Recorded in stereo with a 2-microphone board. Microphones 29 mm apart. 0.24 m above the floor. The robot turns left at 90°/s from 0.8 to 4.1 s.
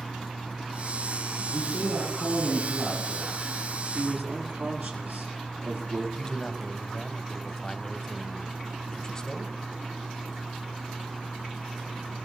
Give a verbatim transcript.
Before that falling club, she was unconscious of working to that program until the final thing. Did you stay?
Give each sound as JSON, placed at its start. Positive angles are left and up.
{"t": 1.5, "sound": "a man speaking", "azimuth_deg": -75, "distance_m": 6.0}
{"t": 4.0, "sound": "a man speaking", "side_deg": -70, "distance_m": 4.5}
{"t": 6.2, "sound": "a man speaking", "side_deg": 25, "distance_m": 1.1}